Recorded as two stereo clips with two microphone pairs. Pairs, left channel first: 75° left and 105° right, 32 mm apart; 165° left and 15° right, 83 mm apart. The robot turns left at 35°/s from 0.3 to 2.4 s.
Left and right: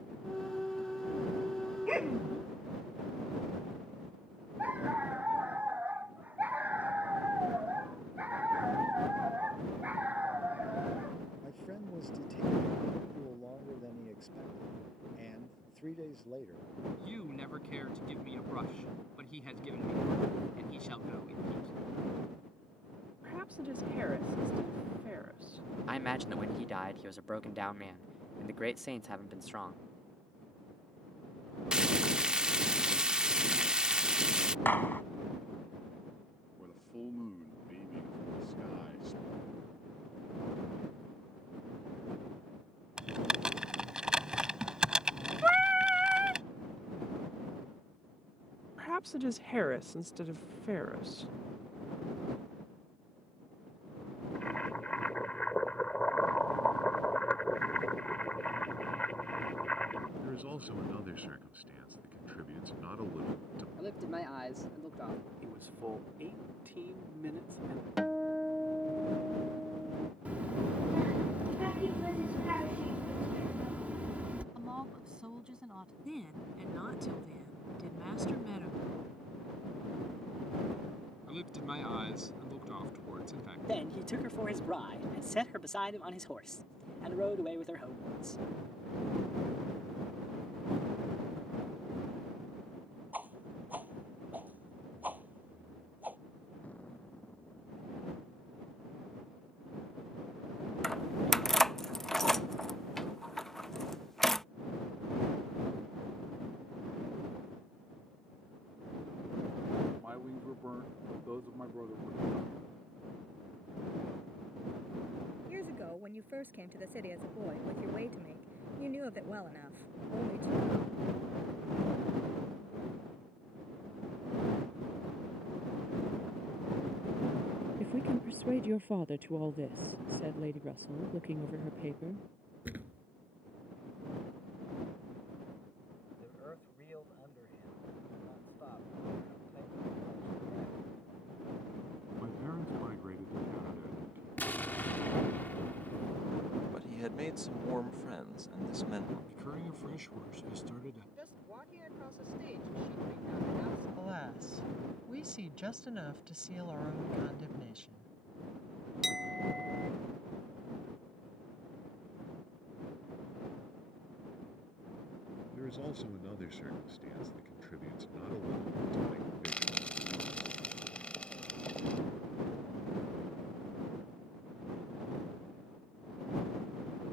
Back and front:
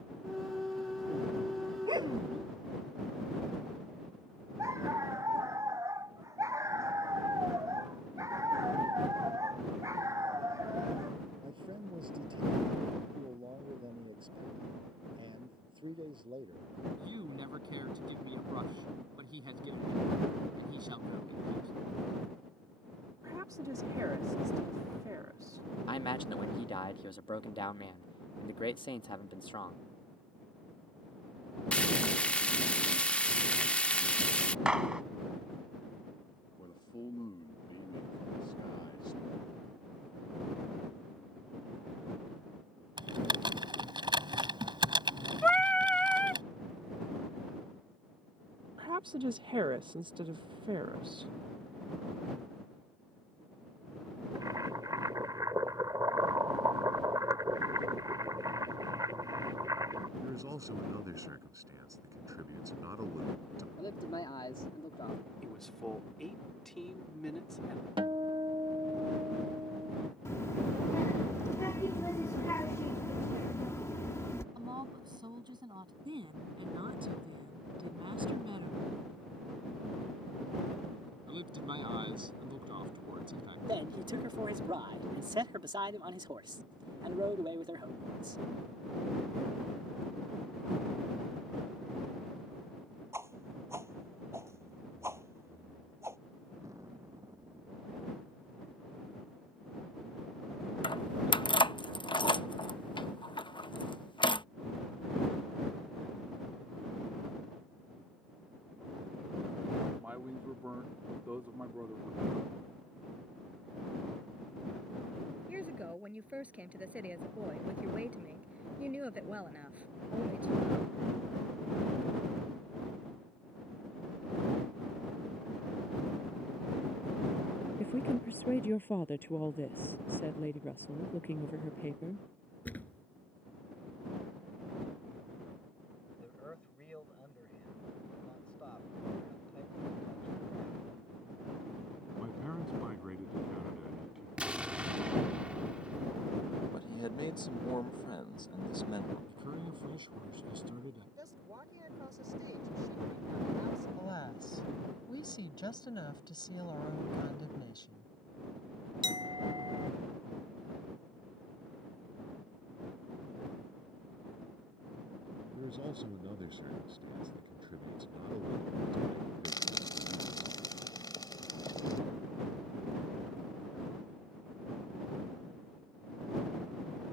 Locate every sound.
1.9 s a dog barking: 40° right; by 2.2 s 50° right
4.6 s a dog barking: 65° right
11.4 s a man speaking: 5° right
17.0 s a man speaking: 10° left
23.2 s a woman speaking: 60° right
25.9 s a man speaking: 175° left
31.7 s frying: 130° right
34.6 s a gunshot: 65° left
36.6 s a man speaking: 160° left
43.0 s typing on a keyboard: 35° right
45.4 s singing: 125° right
48.8 s a woman speaking: 20° right
54.4 s boiling: 30° left
60.2 s a man speaking: 65° right
63.8 s a man speaking: 170° left
65.4 s a man speaking: 110° right
68.0 s a guitar: 20° right
70.2 s a child speaking: 140° right
74.5 s a woman speaking: 40° right
76.0 s a woman speaking: 15° right
81.3 s a man speaking: 25° right
83.7 s a man speaking: 5° left
93.1 s a whoosh: 70° right
96.6 s an explosion: 35° left
100.8 s keys jangling: 160° left
110.0 s a man speaking: 85° right
115.5 s a woman speaking: 90° right
127.8 s a woman speaking: 130° right
132.7 s a thud: 125° right
136.2 s a man speaking: 90° left
142.2 s a man speaking: 100° right
144.4 s an explosion: 60° left
146.7 s a man speaking: 175° right
149.3 s a man speaking: 20° right
151.2 s a woman speaking: 55° right
154.0 s a woman speaking: 165° right
159.0 s a clink: 25° right
165.5 s a man speaking: straight ahead
169.4 s frying: 130° left